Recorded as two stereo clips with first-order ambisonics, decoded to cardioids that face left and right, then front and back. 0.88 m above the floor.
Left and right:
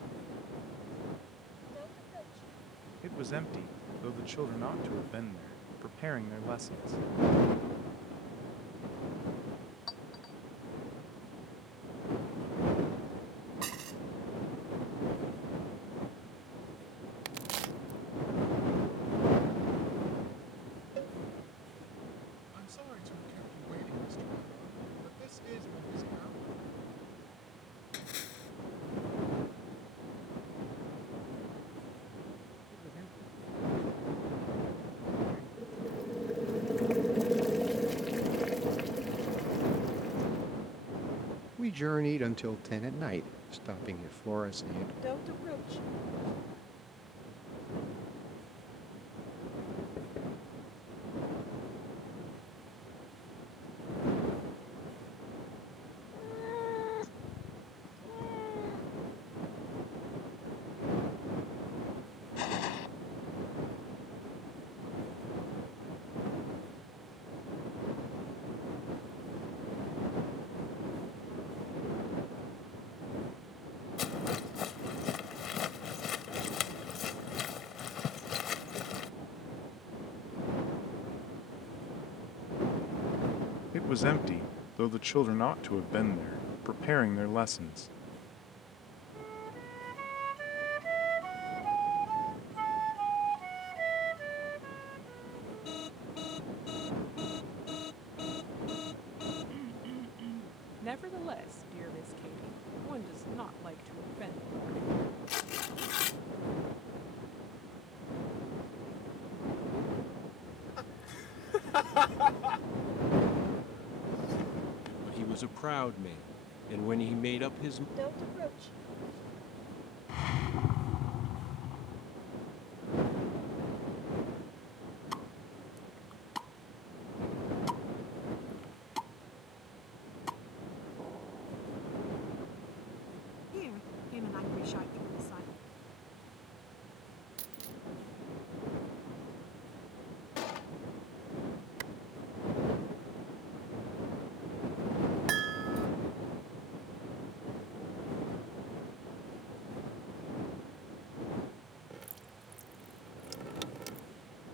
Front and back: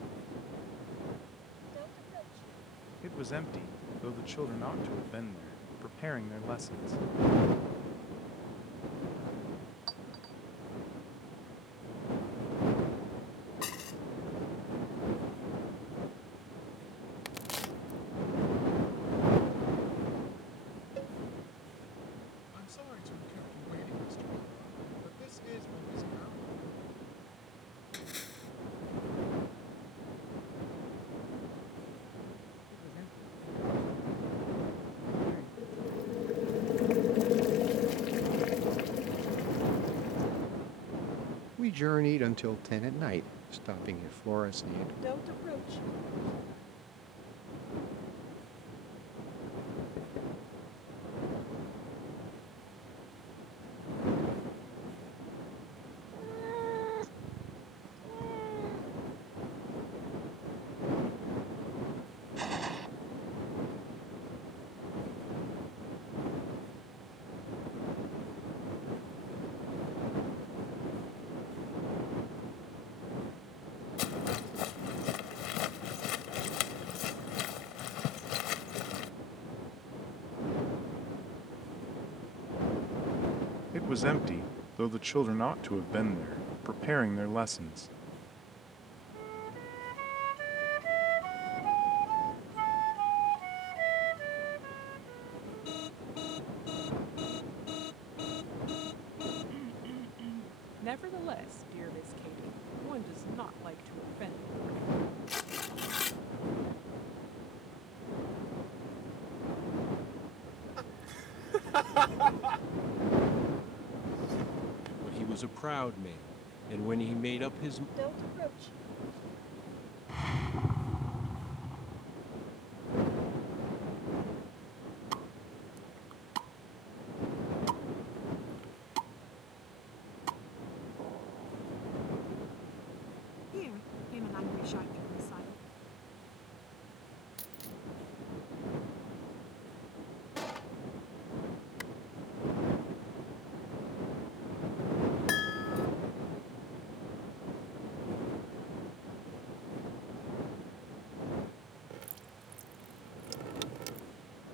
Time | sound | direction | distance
1.7 | a woman speaking | 175° left | ?
3.0 | a man speaking | 70° right | ?
9.9 | a clink | 155° left | ?
13.6 | dishes clattering | 45° right | ?
17.2 | a crack | 85° right | ?
21.0 | a cowbell | 115° right | ?
22.5 | a man speaking | 50° right | ?
27.9 | a splash | 80° left | ?
32.7 | a man speaking | 5° right | ?
35.6 | boiling | straight ahead | ?
41.6 | a man speaking | 170° right | ?
45.0 | a woman speaking | 35° left | ?
49.8 | knocking | 25° left | ?
56.0 | a cat meowing | 135° left | ?
62.4 | a gunshot | 100° left | ?
74.0 | a rattle | 35° left | ?
83.7 | a man speaking | 100° left | ?
89.1 | a flute | 155° right | ?
95.7 | an alarm | 30° left | ?
99.5 | throat clearing | 135° right | ?
100.8 | a woman speaking | 165° right | ?
105.3 | tearing paper | 65° left | ?
110.4 | laughter | 130° left | ?
115.0 | a man speaking | 75° left | ?
118.0 | a woman speaking | 145° right | ?
120.1 | a whoosh | 85° left | ?
125.1 | a pop | 175° left | ?
131.0 | an explosion | 170° right | ?
133.5 | a woman speaking | 50° left | ?
137.4 | a dropped coin | 100° right | ?
140.4 | a gunshot | 85° left | ?
141.8 | a clap | 80° right | ?
145.3 | a chime | 45° right | ?
151.9 | dripping | 160° right | ?